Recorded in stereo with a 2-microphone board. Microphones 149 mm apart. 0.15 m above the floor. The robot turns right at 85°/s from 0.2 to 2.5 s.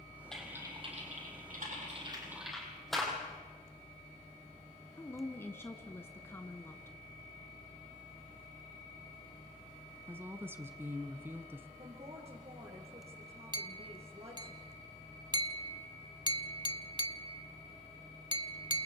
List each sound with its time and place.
0.3 s typing on a keyboard: 5° left (ahead or behind), 7 m; by 3.1 s centre (ahead or behind), 7 m
5.0 s a woman speaking: 15° left (ahead or behind), 1.2 m
10.1 s a woman speaking: 15° right (ahead or behind), 1.3 m
11.8 s a woman speaking: 45° right (ahead or behind), 4 m
13.5 s a clink: 30° right (ahead or behind), 0.7 m